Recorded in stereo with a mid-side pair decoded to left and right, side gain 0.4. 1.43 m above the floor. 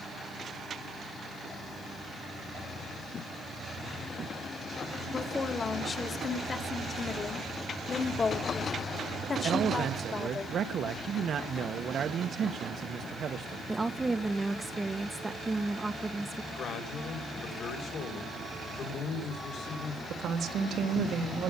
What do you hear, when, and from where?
5.1 s a woman speaking: 40° left, 3 m
9.4 s a man speaking: 60° right, 1.6 m
13.7 s a woman speaking: 20° right, 1.4 m
16.5 s a man speaking: 65° left, 6 m
20.1 s a woman speaking: 65° right, 3 m